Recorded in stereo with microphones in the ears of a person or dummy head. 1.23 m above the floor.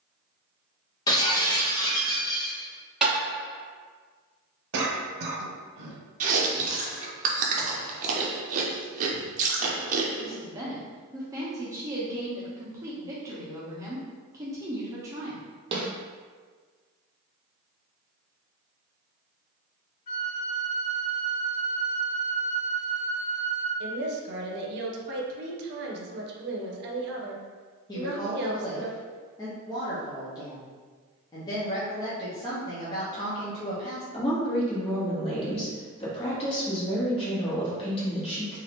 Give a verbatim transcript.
Missus Bennet, who fancied she had gained a complete victory over him, continued her triumph. In this garden it yields quite three times as much bloom as any other. He recalled the Raphael's cliff coat. and waterfall again, and then recollected something about talking to a pastor. Among Greek and Roman ladies, the practice was very general of painting the cheek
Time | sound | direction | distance
1.1 | breaking glass | 25° left (ahead or behind) | 0.6 m
3.0 | tapping | centre (ahead or behind) | 1.2 m
4.7 | a cough | 55° right (ahead or behind) | 0.8 m
6.2 | chewing | 35° right (ahead or behind) | 0.6 m
10.2 | a woman speaking | 20° right (ahead or behind) | 0.8 m
15.7 | a snare drum | 25° right (ahead or behind) | 0.7 m
20.1 | a flute | 35° left (ahead or behind) | 0.5 m
23.8 | a woman speaking | 50° right (ahead or behind) | 0.8 m
27.9 | a woman speaking | 15° left (ahead or behind) | 0.6 m
34.1 | a woman speaking | 40° left (ahead or behind) | 1.4 m